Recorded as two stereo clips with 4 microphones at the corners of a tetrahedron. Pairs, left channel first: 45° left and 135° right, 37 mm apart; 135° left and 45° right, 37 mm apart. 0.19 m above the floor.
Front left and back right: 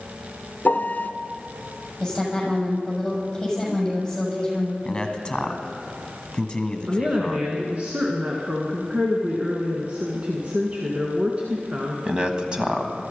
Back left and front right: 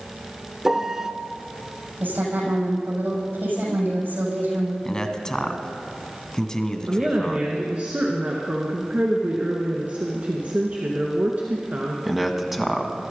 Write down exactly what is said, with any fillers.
I stuck that one with a little casement window with silvation. And at the top, continue the tree log. On the other hand, it is certain that from comparatively early in the seventeenth century there were to be found. And at the top,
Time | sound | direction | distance
0.7 | a piano | 25° left | 0.8 m
2.0 | a woman speaking | 35° right | 7.5 m
4.8 | a man speaking | 85° left | 1.7 m
6.9 | a woman speaking | 85° right | 2 m
12.1 | a man speaking | 125° right | 1.5 m